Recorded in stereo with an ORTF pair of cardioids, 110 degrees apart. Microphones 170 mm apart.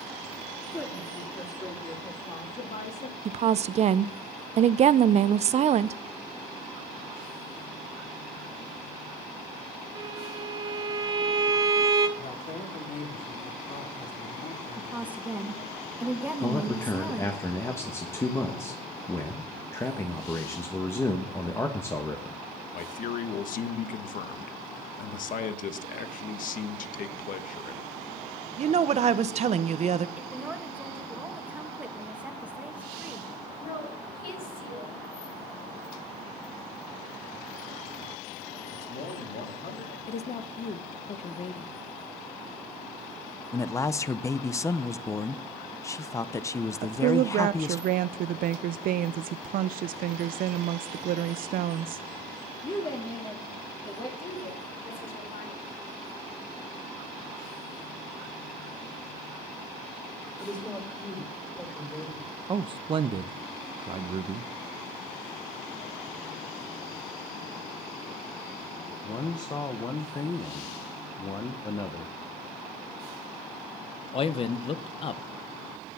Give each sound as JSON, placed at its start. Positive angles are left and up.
{"t": 0.7, "sound": "a woman speaking", "azimuth_deg": 15, "distance_m": 4.0}
{"t": 3.2, "sound": "a woman speaking", "azimuth_deg": -40, "distance_m": 0.5}
{"t": 9.9, "sound": "a violin", "azimuth_deg": -25, "distance_m": 2.5}
{"t": 12.2, "sound": "a woman speaking", "azimuth_deg": 55, "distance_m": 3.0}
{"t": 14.8, "sound": "a woman speaking", "azimuth_deg": -10, "distance_m": 2.0}
{"t": 16.4, "sound": "a man speaking", "azimuth_deg": 15, "distance_m": 1.2}
{"t": 22.7, "sound": "a man speaking", "azimuth_deg": 55, "distance_m": 1.2}
{"t": 28.6, "sound": "a woman speaking", "azimuth_deg": -40, "distance_m": 0.8}
{"t": 30.2, "sound": "a woman speaking", "azimuth_deg": -10, "distance_m": 1.8}
{"t": 33.6, "sound": "a woman speaking", "azimuth_deg": 60, "distance_m": 4.5}
{"t": 38.7, "sound": "a man speaking", "azimuth_deg": 65, "distance_m": 3.0}
{"t": 40.1, "sound": "a woman speaking", "azimuth_deg": 40, "distance_m": 1.2}
{"t": 43.5, "sound": "a man speaking", "azimuth_deg": 20, "distance_m": 0.6}
{"t": 46.8, "sound": "a woman speaking", "azimuth_deg": -60, "distance_m": 0.5}
{"t": 52.6, "sound": "a woman speaking", "azimuth_deg": 20, "distance_m": 2.5}
{"t": 54.2, "sound": "a woman speaking", "azimuth_deg": 65, "distance_m": 4.0}
{"t": 60.4, "sound": "a woman speaking", "azimuth_deg": 5, "distance_m": 4.5}
{"t": 62.5, "sound": "a man speaking", "azimuth_deg": -30, "distance_m": 0.6}
{"t": 69.0, "sound": "a man speaking", "azimuth_deg": 25, "distance_m": 1.0}
{"t": 74.1, "sound": "a man speaking", "azimuth_deg": 35, "distance_m": 0.9}